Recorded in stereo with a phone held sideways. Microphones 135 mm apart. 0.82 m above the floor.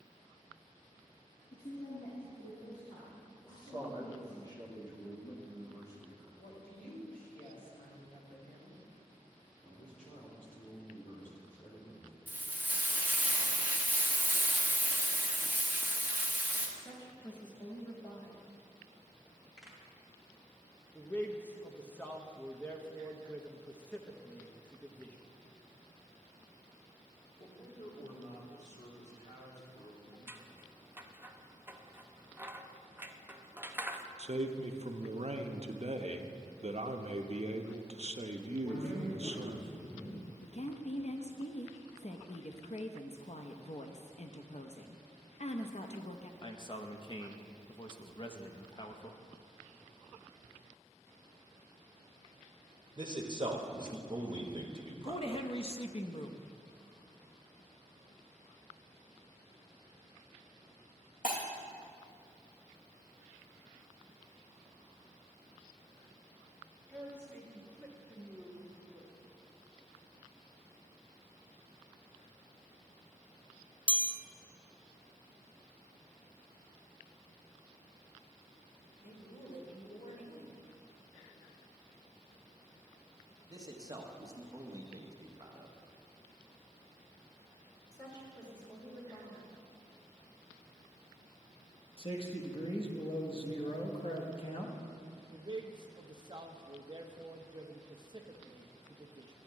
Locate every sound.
1.5 s a woman speaking: 65° left (ahead or behind), 1.3 m; by 4.4 s 70° left (ahead or behind), 3.5 m
3.4 s a man speaking: 25° left (ahead or behind), 1.9 m
6.4 s a woman speaking: 75° left (ahead or behind), 3.5 m
9.6 s a man speaking: 65° left (ahead or behind), 2.5 m
12.3 s frying: 15° right (ahead or behind), 1.5 m
16.8 s a woman speaking: 30° left (ahead or behind), 1.7 m
19.6 s a pop: centre (ahead or behind), 2.5 m
20.9 s a man speaking: 10° left (ahead or behind), 0.7 m
27.4 s a man speaking: 55° left (ahead or behind), 2 m
30.3 s scissors: 15° right (ahead or behind), 0.5 m
34.2 s a man speaking: 50° right (ahead or behind), 0.6 m
38.6 s a man speaking: 80° left, 3.5 m
40.4 s a woman speaking: 55° left (ahead or behind), 0.5 m
46.4 s a man speaking: 35° left (ahead or behind), 0.7 m
53.0 s a man speaking: 35° right (ahead or behind), 0.7 m
55.0 s a woman speaking: 45° left (ahead or behind), 0.6 m
61.2 s breaking glass: 70° left (ahead or behind), 2 m
66.9 s a woman speaking: 5° left (ahead or behind), 2.0 m
73.9 s a chime: 40° left (ahead or behind), 0.6 m
79.0 s a man speaking: 75° left (ahead or behind), 2 m
83.5 s a man speaking: 25° right (ahead or behind), 1.0 m
87.9 s a woman speaking: 25° left (ahead or behind), 3 m
92.0 s a man speaking: 40° left (ahead or behind), 1.3 m
95.3 s a man speaking: 35° right (ahead or behind), 0.8 m